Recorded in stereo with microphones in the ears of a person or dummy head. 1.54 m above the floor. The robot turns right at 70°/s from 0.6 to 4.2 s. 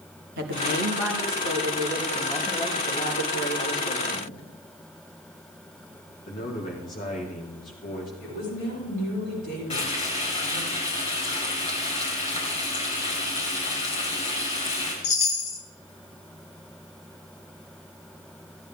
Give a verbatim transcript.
At the main body exploded related to nothing less than the laboratory I was working in. The note of anxiety in his voice. It was now nearly daylight.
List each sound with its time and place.
0.4 s a woman speaking: 120° right, 1.8 m; by 4.4 s 130° left, 1.8 m
6.2 s a man speaking: 35° left (ahead or behind), 2.5 m
8.2 s a woman speaking: 45° left (ahead or behind), 7 m
9.7 s frying: 30° left (ahead or behind), 3.5 m
15.0 s a chime: 65° left (ahead or behind), 5 m